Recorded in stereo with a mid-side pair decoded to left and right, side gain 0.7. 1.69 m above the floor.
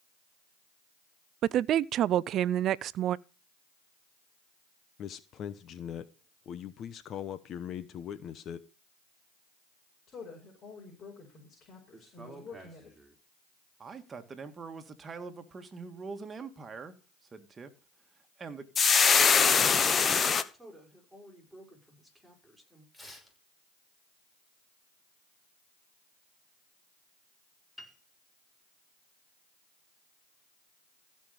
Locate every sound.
1.4 s a woman speaking: 45° right, 0.5 m
5.0 s a man speaking: 45° left, 0.9 m
10.1 s a woman speaking: 35° left, 5 m
11.9 s a man speaking: 10° right, 3.5 m
13.8 s a man speaking: 25° right, 1.9 m
18.8 s frying: 30° left, 1.1 m
20.5 s a woman speaking: straight ahead, 6.5 m
22.9 s tearing paper: 5° left, 6 m
27.8 s a piano: 10° left, 3 m